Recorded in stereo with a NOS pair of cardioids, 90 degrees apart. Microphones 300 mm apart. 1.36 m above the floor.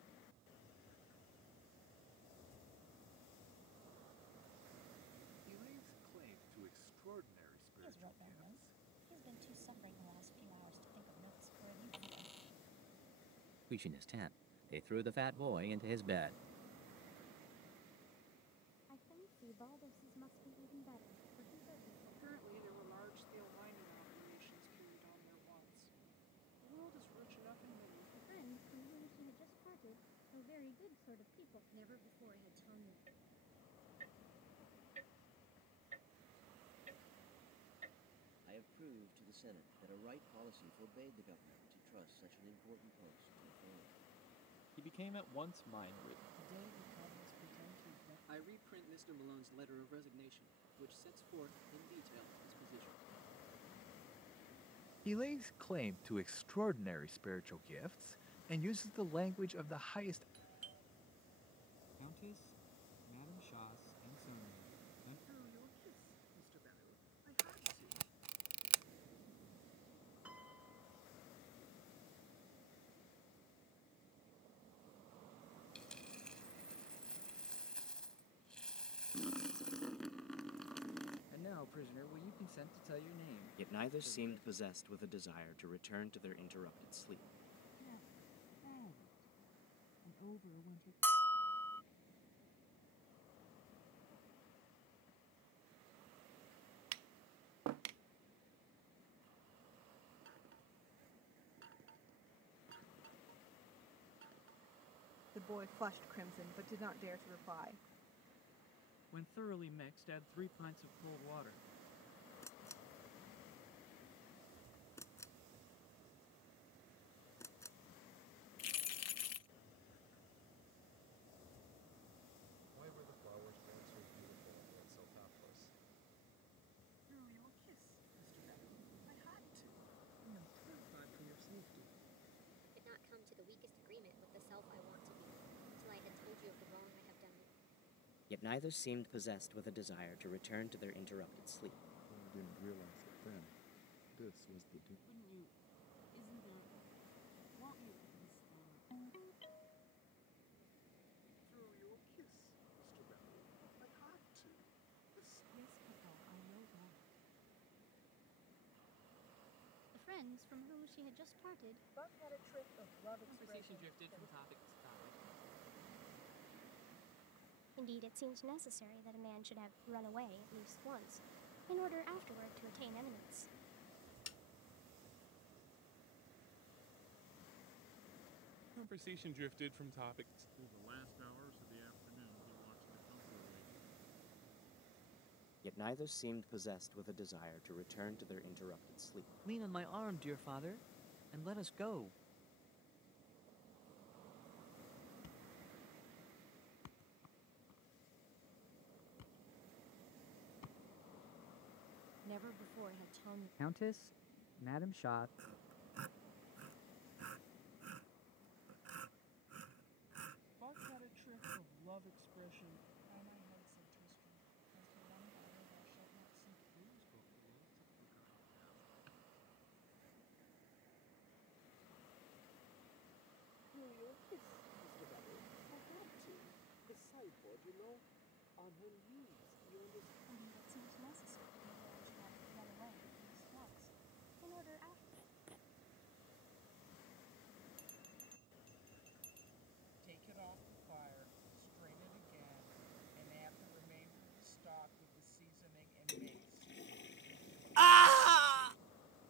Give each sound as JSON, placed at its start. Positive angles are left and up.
{"t": 5.5, "sound": "a man speaking", "azimuth_deg": -65}
{"t": 7.8, "sound": "a woman speaking", "azimuth_deg": -20}
{"t": 11.9, "sound": "a dropped coin", "azimuth_deg": 0}
{"t": 13.7, "sound": "a man speaking", "azimuth_deg": -30}
{"t": 18.9, "sound": "a woman speaking", "azimuth_deg": 10}
{"t": 22.1, "sound": "a woman speaking", "azimuth_deg": -60}
{"t": 28.1, "sound": "a woman speaking", "azimuth_deg": 35}
{"t": 31.7, "sound": "a woman speaking", "azimuth_deg": -30}
{"t": 33.1, "sound": "ticking", "azimuth_deg": -25}
{"t": 38.4, "sound": "a man speaking", "azimuth_deg": -30}
{"t": 44.8, "sound": "a man speaking", "azimuth_deg": 20}
{"t": 46.4, "sound": "a man speaking", "azimuth_deg": -25}
{"t": 48.3, "sound": "a man speaking", "azimuth_deg": -55}
{"t": 55.0, "sound": "a man speaking", "azimuth_deg": 5}
{"t": 60.3, "sound": "a doorbell", "azimuth_deg": -50}
{"t": 62.0, "sound": "a man speaking", "azimuth_deg": 20}
{"t": 65.3, "sound": "a man speaking", "azimuth_deg": -40}
{"t": 67.4, "sound": "a camera shutter", "azimuth_deg": -60}
{"t": 70.2, "sound": "a piano", "azimuth_deg": -5}
{"t": 75.8, "sound": "a dropped coin", "azimuth_deg": 5}
{"t": 79.1, "sound": "a splash", "azimuth_deg": 0}
{"t": 81.3, "sound": "a man speaking", "azimuth_deg": 50}
{"t": 83.6, "sound": "a man speaking", "azimuth_deg": 55}
{"t": 87.8, "sound": "a woman speaking", "azimuth_deg": 30}
{"t": 91.0, "sound": "a bell", "azimuth_deg": 5}
{"t": 96.9, "sound": "tapping", "azimuth_deg": -55}
{"t": 100.2, "sound": "knocking", "azimuth_deg": -40}
{"t": 105.3, "sound": "a woman speaking", "azimuth_deg": -10}
{"t": 109.1, "sound": "a man speaking", "azimuth_deg": 50}
{"t": 112.4, "sound": "a camera shutter", "azimuth_deg": 10}
{"t": 118.6, "sound": "keys jangling", "azimuth_deg": 55}
{"t": 122.8, "sound": "a man speaking", "azimuth_deg": -50}
{"t": 127.1, "sound": "a man speaking", "azimuth_deg": -40}
{"t": 130.2, "sound": "a woman speaking", "azimuth_deg": -35}
{"t": 132.6, "sound": "a woman speaking", "azimuth_deg": -30}
{"t": 138.3, "sound": "a man speaking", "azimuth_deg": 35}
{"t": 142.1, "sound": "a man speaking", "azimuth_deg": 35}
{"t": 145.1, "sound": "a woman speaking", "azimuth_deg": 15}
{"t": 148.9, "sound": "a ringtone", "azimuth_deg": 20}
{"t": 151.5, "sound": "a man speaking", "azimuth_deg": 50}
{"t": 155.5, "sound": "a woman speaking", "azimuth_deg": -65}
{"t": 159.9, "sound": "a woman speaking", "azimuth_deg": -50}
{"t": 162.0, "sound": "a woman speaking", "azimuth_deg": 10}
{"t": 163.3, "sound": "a man speaking", "azimuth_deg": -50}
{"t": 167.8, "sound": "a woman speaking", "azimuth_deg": -70}
{"t": 174.3, "sound": "a snare drum", "azimuth_deg": 50}
{"t": 178.8, "sound": "a man speaking", "azimuth_deg": -35}
{"t": 180.6, "sound": "a man speaking", "azimuth_deg": -40}
{"t": 185.6, "sound": "a man speaking", "azimuth_deg": 10}
{"t": 189.4, "sound": "a man speaking", "azimuth_deg": -5}
{"t": 195.2, "sound": "a thud", "azimuth_deg": 65}
{"t": 202.2, "sound": "a woman speaking", "azimuth_deg": -40}
{"t": 203.6, "sound": "a man speaking", "azimuth_deg": 45}
{"t": 205.4, "sound": "sawing", "azimuth_deg": -50}
{"t": 210.6, "sound": "a woman speaking", "azimuth_deg": -20}
{"t": 213.1, "sound": "a woman speaking", "azimuth_deg": -30}
{"t": 216.8, "sound": "a man speaking", "azimuth_deg": -40}
{"t": 219.1, "sound": "a drawer", "azimuth_deg": -50}
{"t": 223.7, "sound": "a man speaking", "azimuth_deg": 25}
{"t": 230.3, "sound": "a woman speaking", "azimuth_deg": -10}
{"t": 235.1, "sound": "writing", "azimuth_deg": -5}
{"t": 237.8, "sound": "a bell", "azimuth_deg": -15}
{"t": 240.0, "sound": "a woman speaking", "azimuth_deg": -30}
{"t": 246.1, "sound": "a toilet flushing", "azimuth_deg": 35}
{"t": 247.8, "sound": "a scream", "azimuth_deg": -55}